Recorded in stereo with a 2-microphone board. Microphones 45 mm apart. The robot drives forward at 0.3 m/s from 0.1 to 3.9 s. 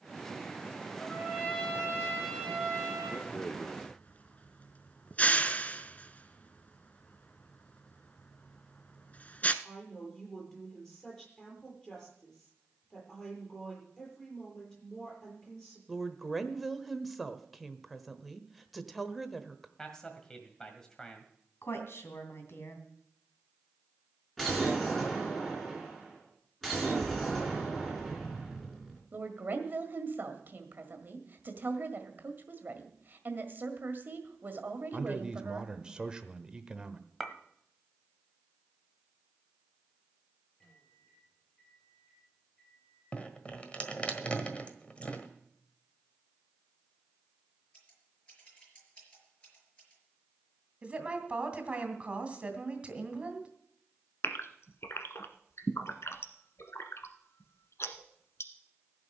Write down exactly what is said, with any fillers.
I know you will do him such ample justice that I am growing every moment more unconsol. Lord Grenville himself came presently to tell her that her half suffocated by his triumph. Quite sure, my dear. Lord Grenville himself came presently to tell her that her coach was ready, and that Sir Percy was already Under waiting these for her. Modern social and economic. Is it my fault if I am called suddenly to England?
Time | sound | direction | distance
1.0 | a trumpet | 35° left (ahead or behind) | 7 m
3.1 | a rattle | 25° left (ahead or behind) | 0.8 m
9.6 | a woman speaking | 15° left (ahead or behind) | 7 m
15.9 | a woman speaking | centre (ahead or behind) | 0.9 m
19.8 | a man speaking | 15° left (ahead or behind) | 1.6 m
21.6 | a woman speaking | 65° left (ahead or behind) | 2.5 m
24.4 | an explosion | 10° left (ahead or behind) | 4 m
29.1 | a woman speaking | 45° right (ahead or behind) | 1.8 m
34.9 | a man speaking | 20° right (ahead or behind) | 0.9 m
37.2 | a clink | centre (ahead or behind) | 1.1 m
40.6 | a microwave | 15° left (ahead or behind) | 6.5 m
43.1 | dripping | 30° left (ahead or behind) | 1.4 m
47.7 | scissors | 25° left (ahead or behind) | 5.5 m
50.8 | a woman speaking | 25° right (ahead or behind) | 2 m
54.2 | a gasp | 80° left | 1.2 m